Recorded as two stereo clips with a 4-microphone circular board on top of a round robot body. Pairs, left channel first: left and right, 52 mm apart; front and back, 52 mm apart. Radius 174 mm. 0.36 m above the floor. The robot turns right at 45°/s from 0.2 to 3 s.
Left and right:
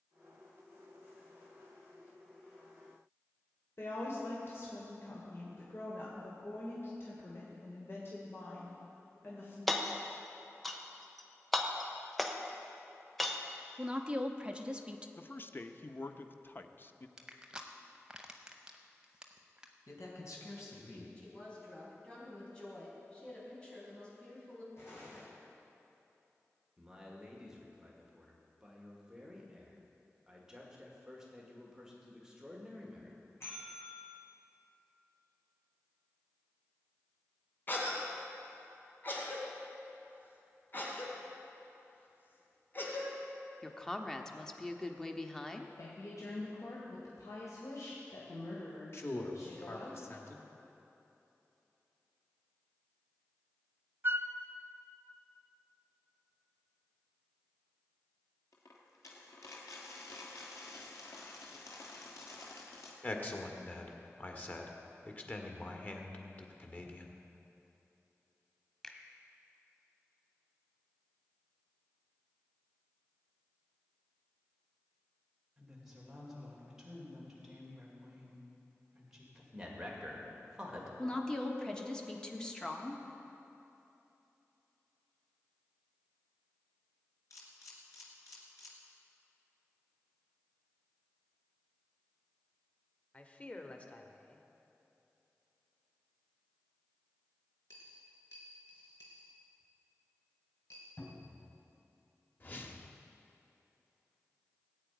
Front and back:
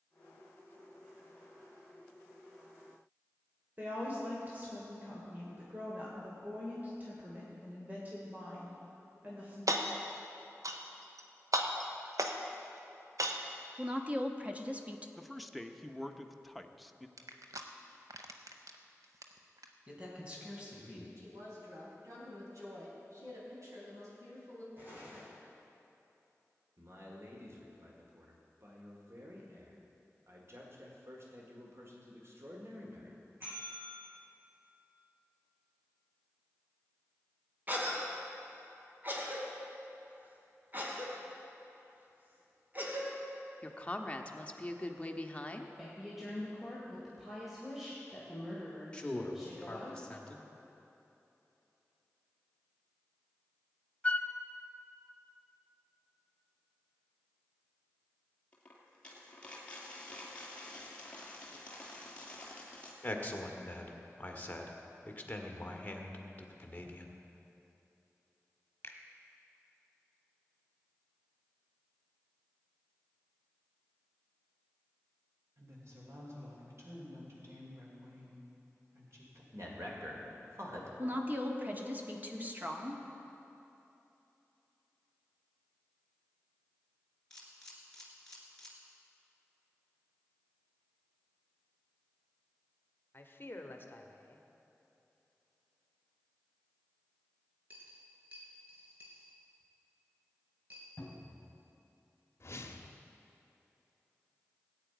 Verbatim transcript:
They always liked to spend company with a grown-up of buoyant temperament and inventive mind, and the Will not the old prejudice be t- The first day he worked at the types. It Yet that can scarcely be. She was drunk, drunken with joy. She had a picture of the most beautiful little. My ladies, replied the porter, by your very air, I judged at first that you were persons of extraordinary merit. Your comrades must be a good way behind. And we adjourned the court with the pious wish that the murderer Sure, should go Carp out. assented. Excellent, Ned, I said, extending my hand to the Canadian. And then Sir Lancelot returned unto Dame Bragwaine, and she th- Ned Rector, thought. Will not the old prejudice be too strong? I fear lest I may.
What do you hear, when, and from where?
3.8 s a woman speaking: 125° left, 2.5 m
9.7 s hammering: straight behind, 1.0 m
13.8 s a woman speaking: 140° right, 1.3 m
15.2 s a man speaking: 90° left, 0.9 m
17.2 s crushing: 165° right, 0.6 m
19.9 s a man speaking: 110° left, 3.5 m
21.2 s a woman speaking: 160° left, 4 m
24.8 s an explosion: 125° left, 5 m
26.8 s a man speaking: 165° right, 2 m
33.4 s a bell: 130° left, 5.5 m
37.7 s a cough: 130° left, 2.5 m
43.6 s a woman speaking: 30° left, 1.2 m
45.8 s a woman speaking: 95° left, 2.5 m
48.9 s a man speaking: 70° left, 2.0 m
54.0 s a flute: 65° right, 1.1 m
58.5 s a dropped coin: 65° left, 1.9 m
63.0 s a man speaking: 50° left, 1.8 m
68.8 s a finger snap: 20° left, 1.6 m
75.6 s a woman speaking: 170° right, 2.5 m
79.5 s a man speaking: 165° right, 2 m
81.0 s a woman speaking: 155° left, 1.6 m
87.3 s a camera shutter: 75° left, 2 m
93.1 s a man speaking: 35° left, 1.4 m
97.7 s a dropped coin: 120° left, 2.5 m
101.0 s a cupboard door: 55° left, 4 m
102.4 s a whoosh: 35° left, 0.9 m